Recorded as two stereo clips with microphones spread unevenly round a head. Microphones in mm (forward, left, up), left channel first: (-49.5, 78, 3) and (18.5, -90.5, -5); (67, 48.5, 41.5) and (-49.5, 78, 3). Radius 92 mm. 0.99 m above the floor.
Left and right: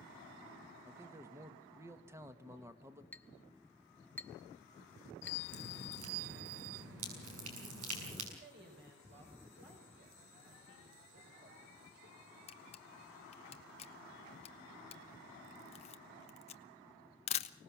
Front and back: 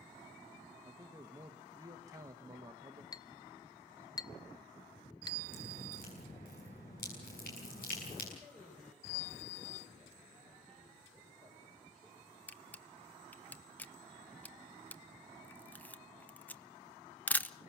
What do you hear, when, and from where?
0.8 s a man speaking: 140° right, 1.2 m
3.1 s a clink: 35° left, 0.7 m
5.5 s dripping: 50° right, 6.5 m
8.4 s a woman speaking: 100° right, 4 m
12.5 s a camera shutter: 80° left, 0.9 m